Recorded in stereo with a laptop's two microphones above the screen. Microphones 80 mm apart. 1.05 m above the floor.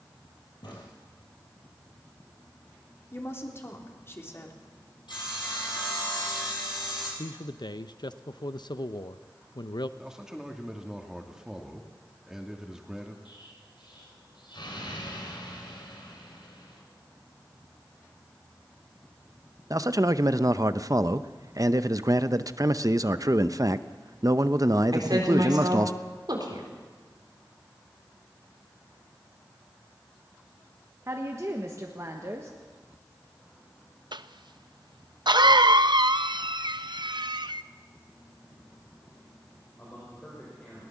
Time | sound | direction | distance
0.6 | a crack | 70° left (ahead or behind) | 6 m
3.1 | a woman speaking | 35° left (ahead or behind) | 3.5 m
5.1 | sawing | 80° left | 7.5 m
7.2 | a man speaking | 70° left (ahead or behind) | 0.7 m
10.0 | a man speaking | 10° right (ahead or behind) | 2.5 m
13.2 | an explosion | 85° left | 4.5 m
19.7 | a man speaking | 50° right (ahead or behind) | 0.6 m
24.9 | a woman speaking | 60° right (ahead or behind) | 4 m
31.1 | a woman speaking | 40° right (ahead or behind) | 1.3 m
34.1 | a cough | 75° right (ahead or behind) | 0.8 m
39.8 | a man speaking | 20° left (ahead or behind) | 4.5 m